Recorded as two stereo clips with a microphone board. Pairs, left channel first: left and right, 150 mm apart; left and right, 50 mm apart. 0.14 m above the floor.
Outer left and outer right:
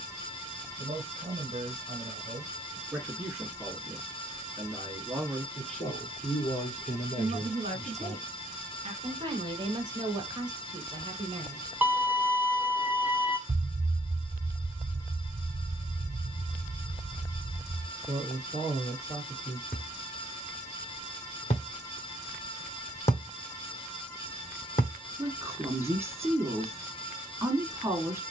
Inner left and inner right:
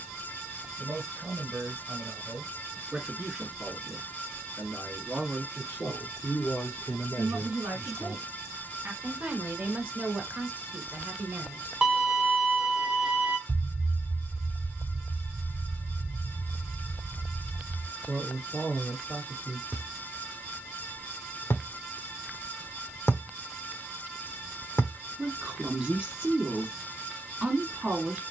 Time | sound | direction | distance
0.8 | a man speaking | 45° right (ahead or behind) | 1.6 m
2.9 | a man speaking | 15° right (ahead or behind) | 1.3 m
5.5 | a man speaking | 60° left (ahead or behind) | 2.5 m
7.2 | a woman speaking | 45° right (ahead or behind) | 1.9 m
9.0 | a woman speaking | 30° right (ahead or behind) | 1.8 m
11.8 | a violin | 10° right (ahead or behind) | 0.8 m
13.5 | an explosion | 35° right (ahead or behind) | 0.6 m
18.1 | a man speaking | 45° left (ahead or behind) | 2.5 m
19.7 | a thud | 50° left (ahead or behind) | 1.3 m
25.2 | a woman speaking | 15° right (ahead or behind) | 1.5 m